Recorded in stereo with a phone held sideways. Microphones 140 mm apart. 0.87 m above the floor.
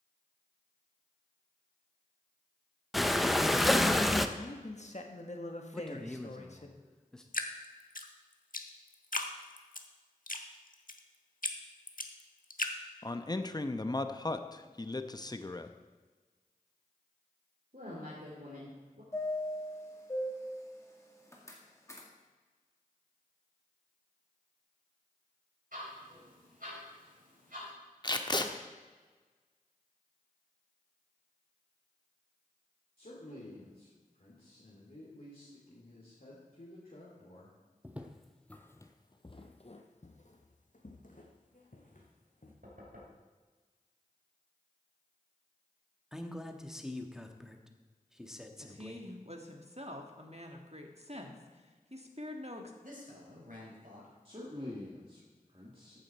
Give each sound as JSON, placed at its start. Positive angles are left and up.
{"t": 2.9, "sound": "breathing", "side_deg": 0, "distance_m": 0.6}
{"t": 4.4, "sound": "a man speaking", "side_deg": 50, "distance_m": 1.5}
{"t": 5.7, "sound": "a man speaking", "side_deg": 5, "distance_m": 0.8}
{"t": 7.3, "sound": "dripping", "side_deg": 70, "distance_m": 1.0}
{"t": 13.0, "sound": "a man speaking", "side_deg": 30, "distance_m": 0.6}
{"t": 17.7, "sound": "a woman speaking", "side_deg": -80, "distance_m": 2.5}
{"t": 19.1, "sound": "a chime", "side_deg": 20, "distance_m": 1.9}
{"t": 25.7, "sound": "ticking", "side_deg": -75, "distance_m": 5.0}
{"t": 28.0, "sound": "tape being pulled", "side_deg": 30, "distance_m": 0.8}
{"t": 33.0, "sound": "a man speaking", "side_deg": 75, "distance_m": 2.5}
{"t": 37.8, "sound": "footsteps", "side_deg": -10, "distance_m": 1.1}
{"t": 42.6, "sound": "knocking", "side_deg": -75, "distance_m": 3.0}
{"t": 46.1, "sound": "a man speaking", "side_deg": -5, "distance_m": 1.2}
{"t": 48.6, "sound": "a woman speaking", "side_deg": -45, "distance_m": 1.5}
{"t": 52.8, "sound": "a man speaking", "side_deg": -70, "distance_m": 5.0}
{"t": 54.2, "sound": "a man speaking", "side_deg": -35, "distance_m": 1.8}